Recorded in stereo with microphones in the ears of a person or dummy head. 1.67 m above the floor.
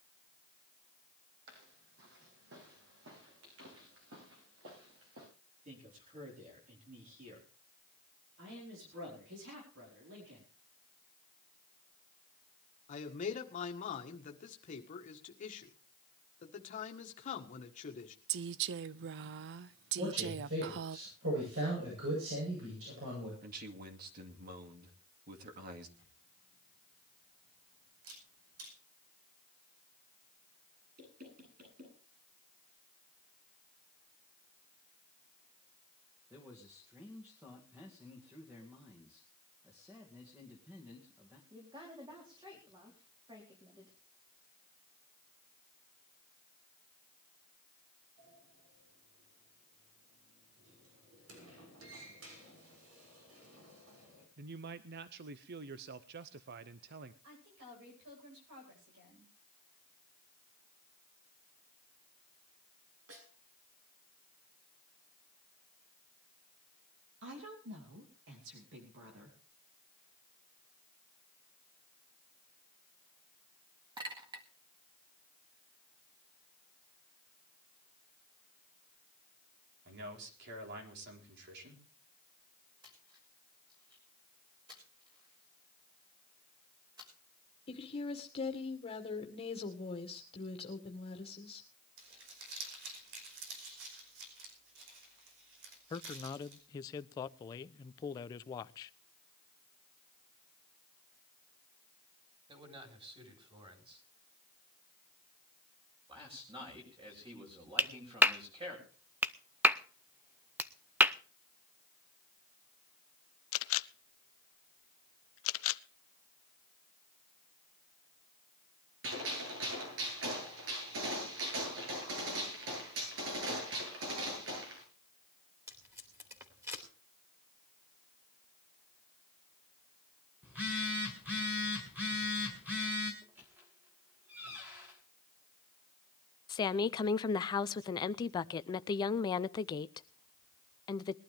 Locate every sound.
1.5 s footsteps: 60° right (ahead or behind), 4.5 m; by 5.2 s 80° right, 10 m
5.7 s a man speaking: 35° right (ahead or behind), 5 m
8.4 s a man speaking: 60° right (ahead or behind), 5 m
12.9 s a man speaking: 45° left (ahead or behind), 1.7 m
18.3 s a woman speaking: 65° right (ahead or behind), 0.6 m
20.0 s a man speaking: 85° right, 10 m
23.4 s a man speaking: 55° right (ahead or behind), 2.5 m
26.0 s a camera shutter: 85° right, 8.5 m
31.0 s knocking: 55° right (ahead or behind), 10 m
36.3 s a man speaking: 5° right (ahead or behind), 2 m
41.5 s a woman speaking: 20° right (ahead or behind), 4 m
48.2 s a sliding door: 80° right, 7 m
54.4 s a man speaking: 65° right (ahead or behind), 0.8 m
57.2 s a woman speaking: 65° right (ahead or behind), 9.5 m
63.1 s a snare drum: 80° right, 6 m
67.2 s a woman speaking: 75° right (ahead or behind), 2.5 m
74.0 s a clink: 25° right (ahead or behind), 1.8 m
79.8 s a man speaking: 70° right (ahead or behind), 4 m
82.8 s a splash: 15° right (ahead or behind), 6 m
87.7 s a woman speaking: 35° left (ahead or behind), 1.9 m
92.0 s crumpling: 70° right (ahead or behind), 5.5 m
95.9 s a man speaking: 25° left (ahead or behind), 0.6 m
102.5 s a man speaking: 35° right (ahead or behind), 4 m
106.1 s a man speaking: 25° right (ahead or behind), 7 m
107.8 s a clap: 15° right (ahead or behind), 0.7 m
113.5 s a camera shutter: 80° left, 0.6 m
119.0 s a gunshot: 80° right, 9 m
125.7 s tape being pulled: 20° right (ahead or behind), 3 m
130.4 s a phone buzzing: centre (ahead or behind), 4.5 m
133.2 s a squeak: 5° right (ahead or behind), 1.3 m
136.5 s a woman speaking: 25° left (ahead or behind), 0.6 m